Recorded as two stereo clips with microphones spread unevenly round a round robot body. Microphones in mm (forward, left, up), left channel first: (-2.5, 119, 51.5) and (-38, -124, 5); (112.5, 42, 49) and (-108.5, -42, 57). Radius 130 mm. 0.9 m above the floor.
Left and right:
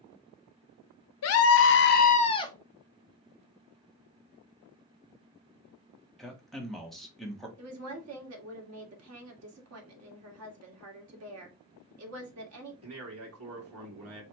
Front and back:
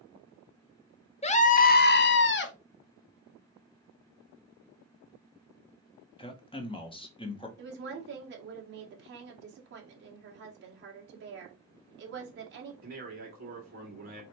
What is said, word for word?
Cat and Mouse in Par- There was one thing that would have made the pang of disappointment in her husband harder to bear. It was that any canary I chloroformed when I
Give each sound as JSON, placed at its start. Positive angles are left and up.
{"t": 1.2, "sound": "a scream", "azimuth_deg": 75, "distance_m": 0.8}
{"t": 6.2, "sound": "a man speaking", "azimuth_deg": -25, "distance_m": 1.0}
{"t": 7.6, "sound": "a woman speaking", "azimuth_deg": -115, "distance_m": 1.7}
{"t": 12.8, "sound": "a man speaking", "azimuth_deg": -110, "distance_m": 2.5}